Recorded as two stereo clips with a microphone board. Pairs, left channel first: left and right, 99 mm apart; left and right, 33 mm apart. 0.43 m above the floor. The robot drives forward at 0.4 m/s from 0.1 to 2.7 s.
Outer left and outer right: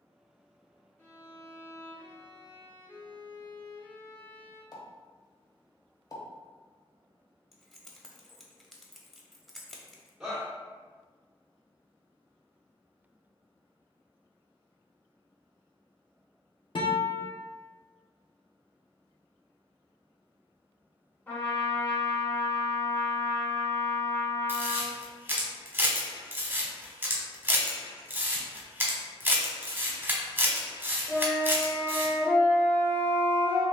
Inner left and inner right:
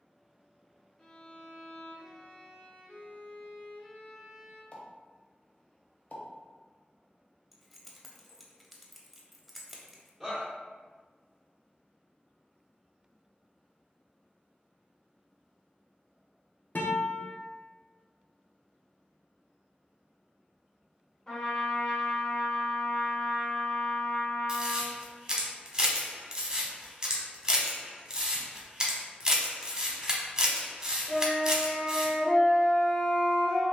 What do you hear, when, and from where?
1.0 s a violin: 20° left (ahead or behind), 1.0 m; by 4.6 s 15° left (ahead or behind), 1.3 m
4.7 s a pop: 40° left (ahead or behind), 0.8 m
7.5 s keys jangling: centre (ahead or behind), 0.6 m
10.2 s a shout: 5° right (ahead or behind), 1.5 m
16.8 s a guitar: 60° left (ahead or behind), 0.6 m
21.3 s a trumpet: 20° left (ahead or behind), 1.6 m
24.5 s a camera shutter: 20° right (ahead or behind), 0.9 m
31.1 s a flute: 25° left (ahead or behind), 1.4 m